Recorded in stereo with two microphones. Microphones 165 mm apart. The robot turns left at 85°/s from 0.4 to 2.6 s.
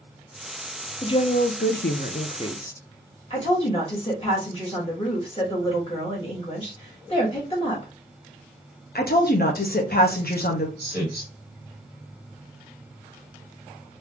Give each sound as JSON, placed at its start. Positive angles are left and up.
{"t": 1.0, "sound": "a woman speaking", "azimuth_deg": 155, "distance_m": 0.5}
{"t": 3.3, "sound": "a woman speaking", "side_deg": 35, "distance_m": 1.3}
{"t": 8.9, "sound": "a woman speaking", "side_deg": 65, "distance_m": 1.0}
{"t": 10.8, "sound": "a man speaking", "side_deg": 70, "distance_m": 2.5}